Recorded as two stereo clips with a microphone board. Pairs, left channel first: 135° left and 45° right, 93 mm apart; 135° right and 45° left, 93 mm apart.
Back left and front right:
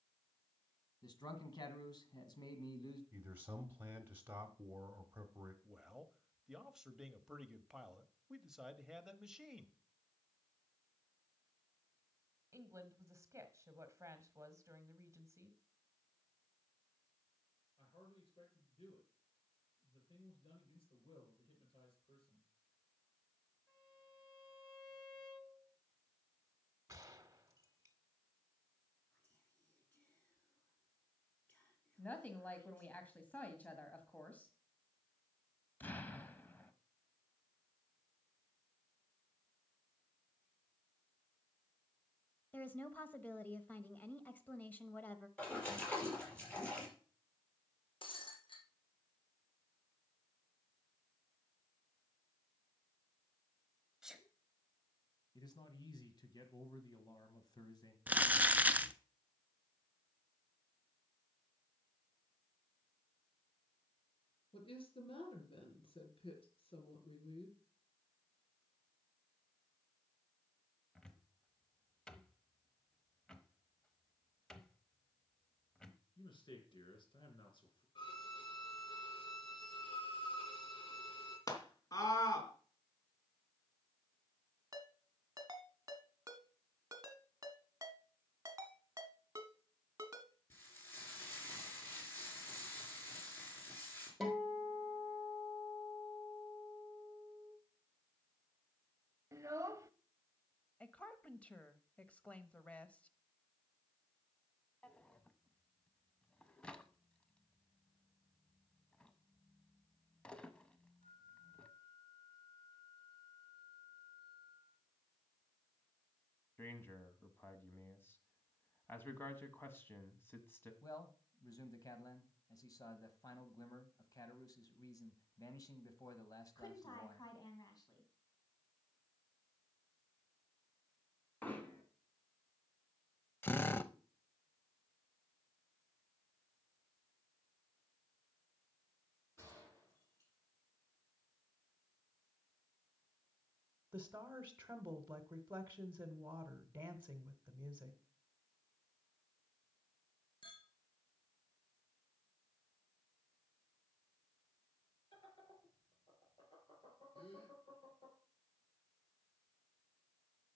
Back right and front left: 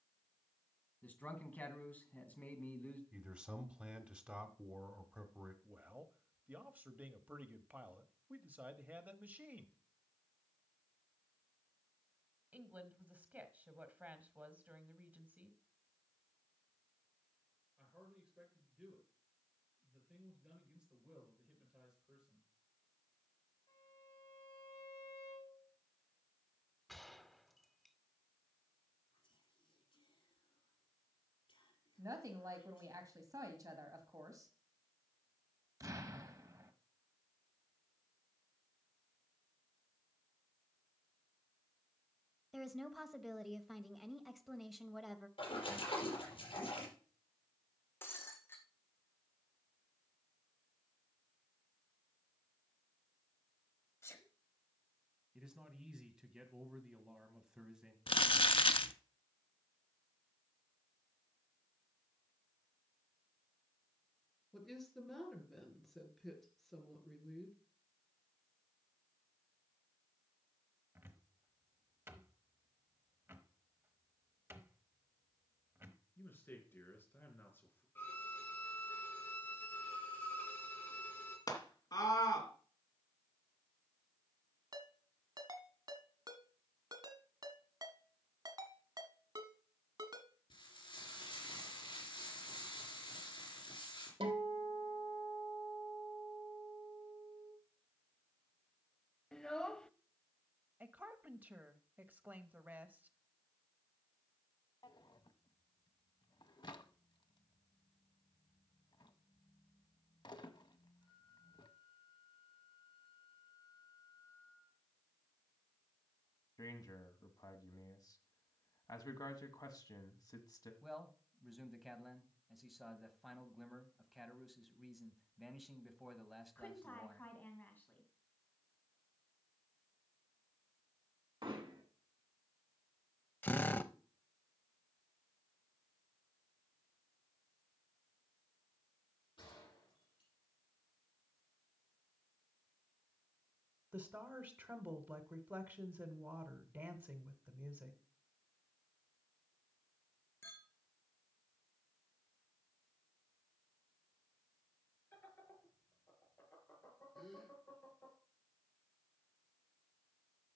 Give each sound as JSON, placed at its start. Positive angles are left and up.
{"t": 1.0, "sound": "a man speaking", "azimuth_deg": 155, "distance_m": 2.0}
{"t": 3.1, "sound": "a man speaking", "azimuth_deg": -15, "distance_m": 1.0}
{"t": 5.6, "sound": "a man speaking", "azimuth_deg": 30, "distance_m": 0.9}
{"t": 12.5, "sound": "a woman speaking", "azimuth_deg": -15, "distance_m": 1.3}
{"t": 17.8, "sound": "a man speaking", "azimuth_deg": 120, "distance_m": 5.5}
{"t": 23.7, "sound": "a violin", "azimuth_deg": -165, "distance_m": 7.0}
{"t": 26.9, "sound": "a gunshot", "azimuth_deg": -45, "distance_m": 0.9}
{"t": 29.1, "sound": "whispering", "azimuth_deg": -150, "distance_m": 4.0}
{"t": 32.0, "sound": "a woman speaking", "azimuth_deg": 70, "distance_m": 1.6}
{"t": 35.8, "sound": "an explosion", "azimuth_deg": 75, "distance_m": 1.0}
{"t": 42.5, "sound": "a woman speaking", "azimuth_deg": 130, "distance_m": 1.0}
{"t": 45.4, "sound": "a splash", "azimuth_deg": -150, "distance_m": 5.0}
{"t": 48.0, "sound": "breaking glass", "azimuth_deg": 160, "distance_m": 2.5}
{"t": 54.0, "sound": "a sneeze", "azimuth_deg": -125, "distance_m": 1.0}
{"t": 55.4, "sound": "a man speaking", "azimuth_deg": 125, "distance_m": 1.5}
{"t": 58.1, "sound": "crumpling", "azimuth_deg": -115, "distance_m": 0.6}
{"t": 64.5, "sound": "a woman speaking", "azimuth_deg": 135, "distance_m": 4.0}
{"t": 71.0, "sound": "a cupboard door", "azimuth_deg": 65, "distance_m": 1.0}
{"t": 76.2, "sound": "a man speaking", "azimuth_deg": 160, "distance_m": 3.5}
{"t": 78.0, "sound": "a violin", "azimuth_deg": 160, "distance_m": 4.0}
{"t": 81.5, "sound": "a scream", "azimuth_deg": -175, "distance_m": 3.0}
{"t": 84.7, "sound": "a ringtone", "azimuth_deg": 10, "distance_m": 1.4}
{"t": 90.5, "sound": "frying", "azimuth_deg": -160, "distance_m": 4.0}
{"t": 94.2, "sound": "a guitar", "azimuth_deg": 45, "distance_m": 3.0}
{"t": 99.3, "sound": "a child speaking", "azimuth_deg": -55, "distance_m": 0.5}
{"t": 100.8, "sound": "a woman speaking", "azimuth_deg": 80, "distance_m": 0.9}
{"t": 104.8, "sound": "a drawer", "azimuth_deg": -150, "distance_m": 0.8}
{"t": 111.0, "sound": "a flute", "azimuth_deg": 95, "distance_m": 5.5}
{"t": 116.6, "sound": "a man speaking", "azimuth_deg": -165, "distance_m": 1.4}
{"t": 120.8, "sound": "a man speaking", "azimuth_deg": 135, "distance_m": 1.4}
{"t": 126.5, "sound": "a woman speaking", "azimuth_deg": 160, "distance_m": 2.0}
{"t": 131.4, "sound": "hammering", "azimuth_deg": 65, "distance_m": 1.7}
{"t": 133.4, "sound": "a drill", "azimuth_deg": 175, "distance_m": 0.5}
{"t": 139.4, "sound": "a gunshot", "azimuth_deg": -165, "distance_m": 7.0}
{"t": 143.9, "sound": "a woman speaking", "azimuth_deg": 0, "distance_m": 1.2}
{"t": 150.4, "sound": "a clink", "azimuth_deg": 165, "distance_m": 3.0}
{"t": 155.1, "sound": "laughter", "azimuth_deg": 160, "distance_m": 5.0}
{"t": 157.2, "sound": "a gasp", "azimuth_deg": 135, "distance_m": 4.0}